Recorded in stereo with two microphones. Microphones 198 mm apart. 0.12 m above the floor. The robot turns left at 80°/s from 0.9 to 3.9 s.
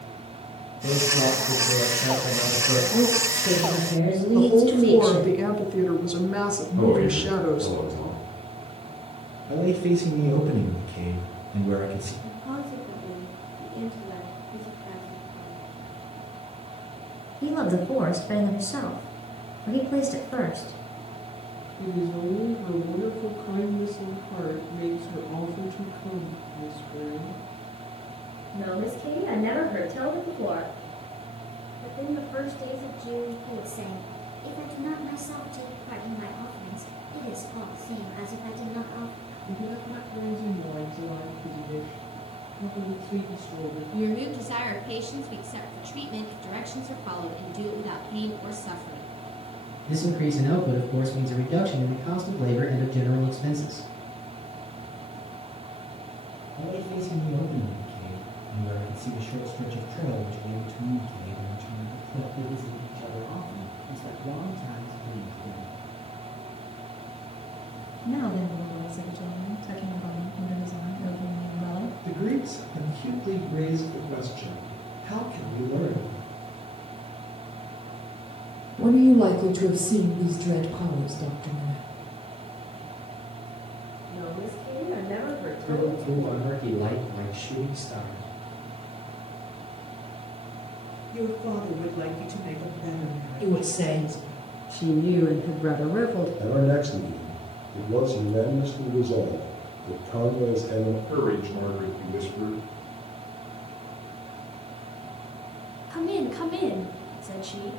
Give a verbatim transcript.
The whole floor of the amphitheater was a mass of moving shadows. I lay facing the opening of the cave, and where I could see. Consequently, the intellect is a passive part. He loved the forest better than herself, for he placed it first. It is only her wonderful kindness of heart makes her offer to come, Miss Graham. No, Miss Katie, I never heard tell of it before. Within the first days of June, he would say, if I do not myself take part in my offerings, it is all the same as if I did not offer. If you have not grains and wines alive to the dish, nothing but sweet and strawberry. We remove desire of patients, we accept for treatment if directions are followed, and do it without pain or suffering. This increase in output, of course, means a reduction in the cost of labor and of general expenses. I lay facing the opening of the cave, and where I could see the short stretch of trail which lay between the cave and the turn of the cliff. They visited each other often and spent long times reading together. Now then, little boy, said the gentleman, tucking the button under his arm and opening the umbrella. The Greeks acutely raised the question, how can we learn? When are you likely to have seen these dread powers, Doctor Manette? No, Miss Katie, I never heard tell of it. Through a murky light like shooting stars. Your father would like you to make a better marriage. He would say. She knew and had rather reveled. At our next meeting, it was unanimously resolved that Conway's Emma. Courage, Margaret, he whispered. Come in, come in, said she.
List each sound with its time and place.
0.8 s a man speaking: 130° left, 2.5 m; by 2.8 s 25° right, 2.5 m
2.9 s a woman speaking: 45° left, 2.5 m; by 5.3 s 35° right, 2.5 m
4.3 s a woman speaking: 5° right (ahead or behind), 1.5 m
6.8 s a man speaking: 70° right (ahead or behind), 3.5 m
9.5 s a man speaking: 60° right (ahead or behind), 2.5 m
12.2 s a woman speaking: 25° right (ahead or behind), 3 m
17.4 s a woman speaking: 15° left (ahead or behind), 1.7 m
21.8 s a woman speaking: 20° left (ahead or behind), 2 m
28.5 s a woman speaking: 60° right (ahead or behind), 3.5 m
31.8 s a woman speaking: 15° left (ahead or behind), 1.4 m
33.5 s a woman speaking: 50° right (ahead or behind), 2.5 m
39.5 s a woman speaking: 55° right (ahead or behind), 3 m
43.9 s a woman speaking: 30° right (ahead or behind), 1.2 m
49.9 s a man speaking: 40° right (ahead or behind), 4.5 m
56.5 s a man speaking: 35° right (ahead or behind), 4 m
62.4 s a man speaking: 50° right (ahead or behind), 3 m
68.0 s a woman speaking: 25° left (ahead or behind), 1.7 m
72.0 s a man speaking: 70° right (ahead or behind), 5 m
78.8 s a woman speaking: 25° right (ahead or behind), 2 m
84.1 s a woman speaking: 50° right (ahead or behind), 4 m
85.6 s a man speaking: 55° right (ahead or behind), 5 m
91.1 s a woman speaking: 50° right (ahead or behind), 3 m
93.4 s a woman speaking: 40° left (ahead or behind), 2.5 m
94.7 s a woman speaking: 10° left (ahead or behind), 1.3 m
96.4 s a man speaking: 35° right (ahead or behind), 3.5 m
101.0 s a man speaking: 70° right (ahead or behind), 5 m
105.9 s a woman speaking: centre (ahead or behind), 1.6 m